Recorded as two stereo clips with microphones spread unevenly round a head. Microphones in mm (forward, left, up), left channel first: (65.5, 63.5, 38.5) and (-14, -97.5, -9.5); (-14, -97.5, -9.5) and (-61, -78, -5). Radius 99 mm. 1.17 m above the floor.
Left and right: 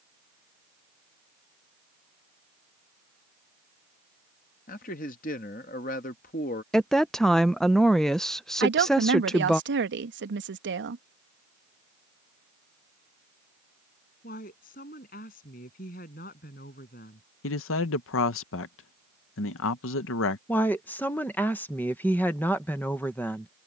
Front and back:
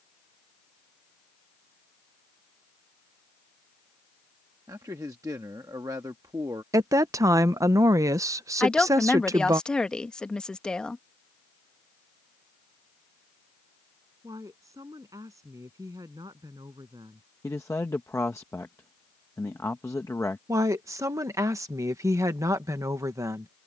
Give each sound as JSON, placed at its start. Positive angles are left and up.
{"t": 4.7, "sound": "a man speaking", "azimuth_deg": 115}
{"t": 6.7, "sound": "a woman speaking", "azimuth_deg": 155}
{"t": 8.6, "sound": "a woman speaking", "azimuth_deg": -95}
{"t": 14.2, "sound": "a woman speaking", "azimuth_deg": 110}
{"t": 17.4, "sound": "a man speaking", "azimuth_deg": 50}
{"t": 20.5, "sound": "a woman speaking", "azimuth_deg": 150}